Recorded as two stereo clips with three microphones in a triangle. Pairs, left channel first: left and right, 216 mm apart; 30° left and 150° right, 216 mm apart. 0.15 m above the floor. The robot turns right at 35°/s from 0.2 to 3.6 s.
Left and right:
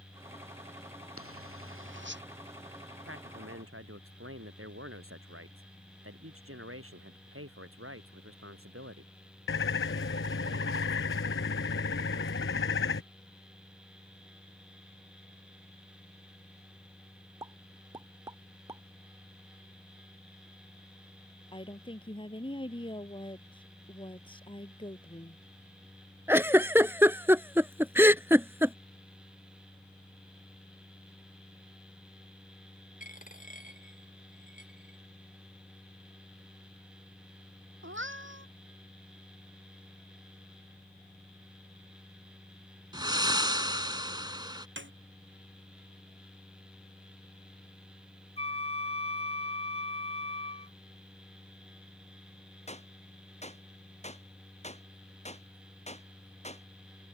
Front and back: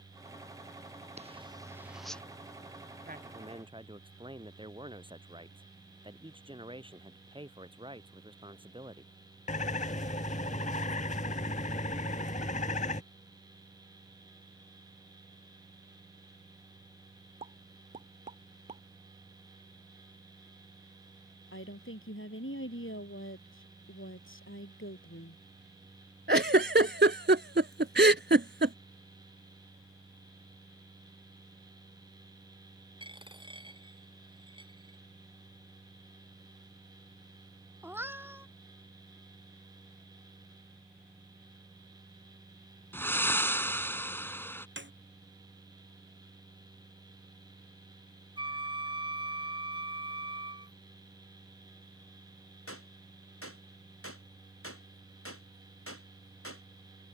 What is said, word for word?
Practical men tried to explain that there were no such rights, that each generation had to pay for its rights with responsibility. I don't think you have any idea what what I go through.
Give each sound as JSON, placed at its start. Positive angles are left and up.
{"t": 1.2, "sound": "a zipper", "azimuth_deg": -90}
{"t": 3.0, "sound": "a man speaking", "azimuth_deg": -100}
{"t": 9.5, "sound": "a bird", "azimuth_deg": 80}
{"t": 17.4, "sound": "a pop", "azimuth_deg": -145}
{"t": 21.5, "sound": "a woman speaking", "azimuth_deg": 25}
{"t": 26.3, "sound": "a giggle", "azimuth_deg": -170}
{"t": 33.0, "sound": "a dropped coin", "azimuth_deg": 145}
{"t": 37.8, "sound": "a cat meowing", "azimuth_deg": -70}
{"t": 42.9, "sound": "breathing", "azimuth_deg": -40}
{"t": 44.8, "sound": "a snare drum", "azimuth_deg": -120}
{"t": 48.4, "sound": "a flute", "azimuth_deg": 145}
{"t": 52.7, "sound": "a gunshot", "azimuth_deg": 30}